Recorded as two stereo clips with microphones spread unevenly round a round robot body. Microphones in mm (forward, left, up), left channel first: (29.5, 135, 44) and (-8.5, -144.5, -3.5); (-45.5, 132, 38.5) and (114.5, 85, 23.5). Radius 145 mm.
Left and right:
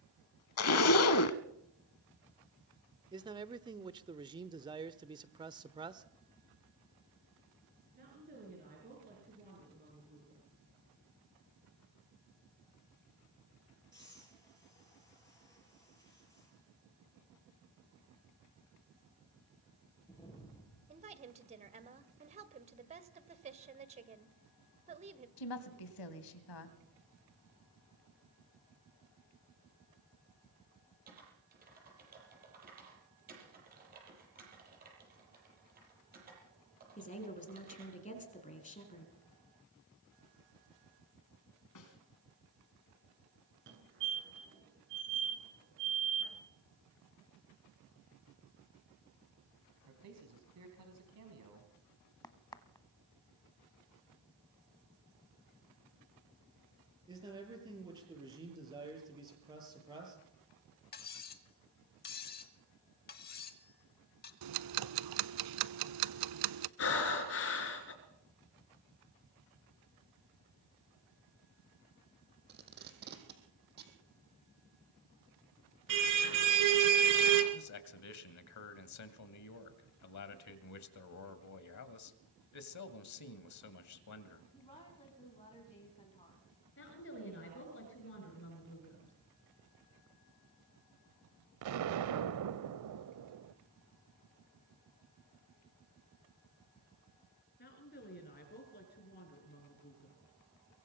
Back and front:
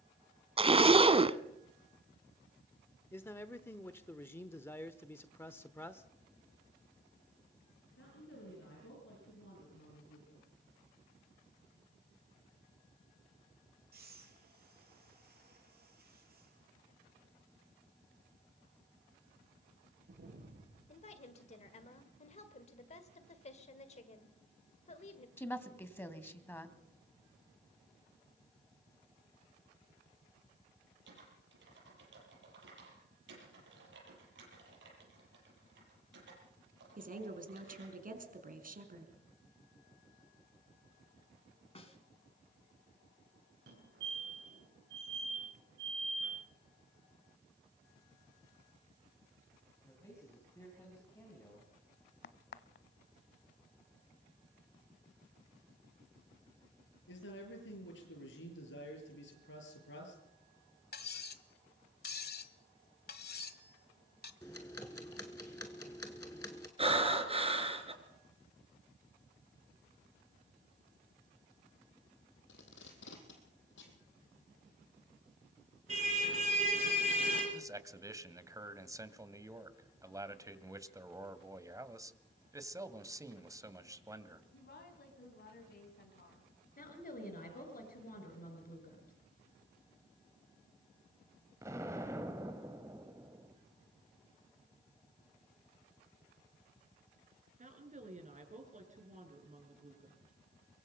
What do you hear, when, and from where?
0.6 s a zipper: 40° left, 1.0 m
3.1 s a man speaking: 125° right, 0.8 m
8.0 s a woman speaking: 160° right, 7 m
13.9 s breathing: 5° left, 7.5 m
20.9 s a woman speaking: 150° right, 1.7 m
25.4 s a woman speaking: 85° left, 2.5 m
31.1 s typing on a keyboard: 40° right, 8.5 m
37.0 s a woman speaking: 15° left, 4.5 m
41.8 s a snare drum: 110° left, 4 m
43.7 s a fire alarm: 50° right, 8.5 m
49.9 s a man speaking: 115° right, 4 m
52.2 s a crack: 160° left, 0.9 m
57.1 s a man speaking: 175° right, 7 m
60.9 s cutlery clinking: 145° left, 1.5 m
64.4 s ticking: 120° right, 0.6 m
66.8 s breathing: 40° left, 4 m
72.5 s tape being pulled: 155° right, 3.5 m
75.9 s a car horn: 80° right, 3 m
77.5 s a man speaking: 50° left, 2 m
84.5 s a woman speaking: 155° left, 3.5 m
86.8 s a woman speaking: 130° left, 6.5 m
91.6 s an explosion: 90° right, 0.9 m
97.6 s a woman speaking: 25° left, 5.5 m